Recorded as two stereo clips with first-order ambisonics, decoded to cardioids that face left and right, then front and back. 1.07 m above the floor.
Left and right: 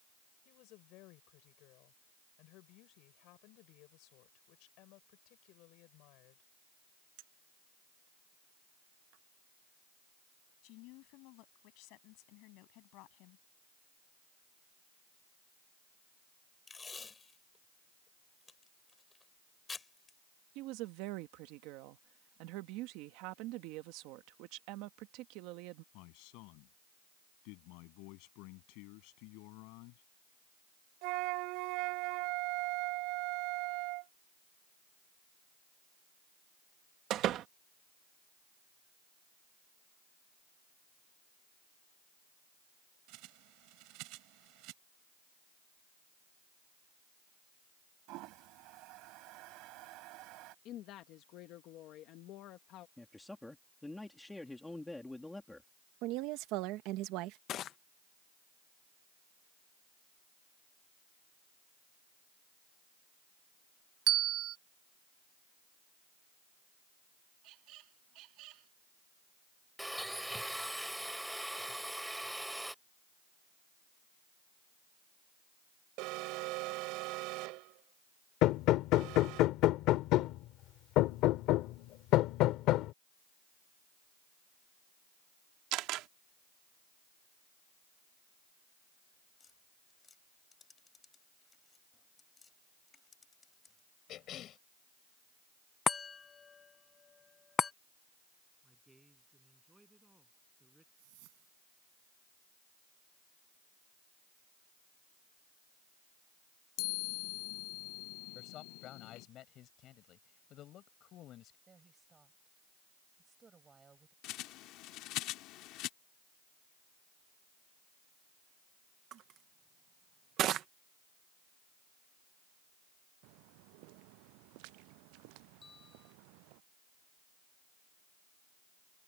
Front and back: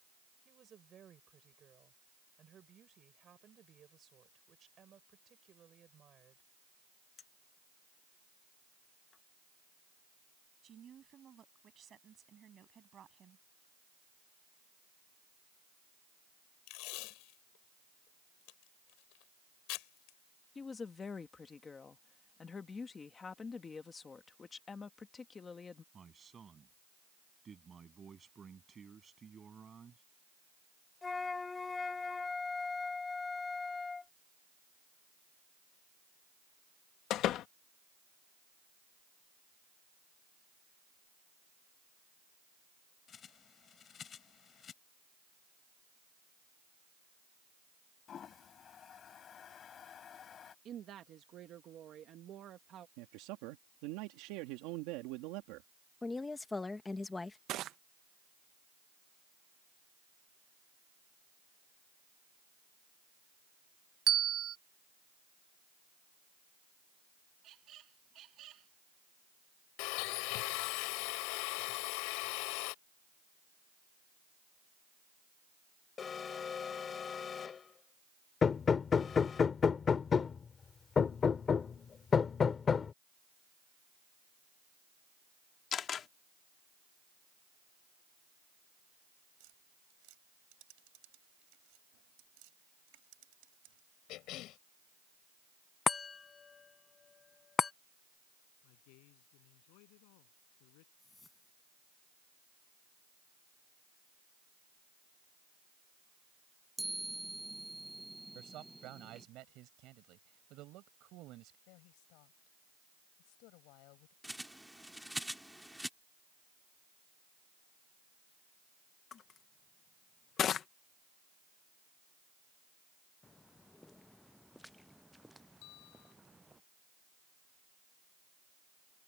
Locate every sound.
0.5 s a woman speaking: 120° left
7.2 s a clink: 65° right
10.6 s a woman speaking: 115° left
16.7 s tape being pulled: 15° left
20.6 s a woman speaking: 70° right
25.9 s a man speaking: 110° left
31.0 s a flute: 75° right
37.1 s a door slam: 45° right
43.1 s a bird: 65° right
48.1 s a toilet flushing: 60° right
50.6 s a woman speaking: 130° left
53.0 s a man speaking: 175° left
56.0 s a woman speaking: 75° right
57.5 s crushing: 140° left
64.1 s a bell: 130° right
67.4 s a squeak: 130° right
69.8 s a blender: 5° right
76.0 s an alarm: 65° right
78.4 s hammering: 65° left
85.7 s a camera shutter: 60° right
89.4 s tapping: 160° left
94.1 s a cough: 40° left
95.9 s a chime: 45° left
98.6 s a man speaking: 5° right
101.0 s a whoosh: 80° right
106.8 s a chime: 95° left
108.3 s a man speaking: 140° left
111.7 s a woman speaking: 15° right
114.2 s a bird: 90° left
119.1 s crushing: 50° right
123.2 s footsteps: 80° right; by 126.6 s 100° right
125.6 s a bell: 15° left